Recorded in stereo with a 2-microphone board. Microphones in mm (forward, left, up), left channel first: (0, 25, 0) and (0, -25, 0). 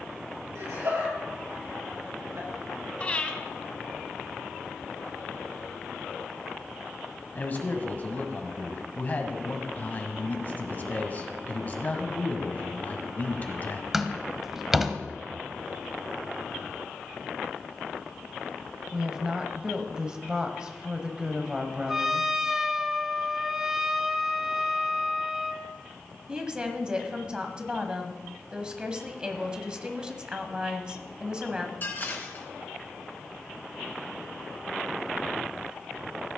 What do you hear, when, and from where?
0.6 s laughter: 80° right, 5.5 m; by 2.5 s 75° right (ahead or behind), 4 m
3.0 s breathing: 25° left (ahead or behind), 1.2 m
7.3 s a man speaking: 35° left (ahead or behind), 1.5 m
13.9 s a door slam: 5° right (ahead or behind), 0.9 m
18.9 s a woman speaking: 15° right (ahead or behind), 1.1 m
21.9 s a trumpet: 10° right (ahead or behind), 0.7 m
26.3 s a woman speaking: 20° right (ahead or behind), 1.3 m
31.8 s dishes clattering: 45° left (ahead or behind), 2.5 m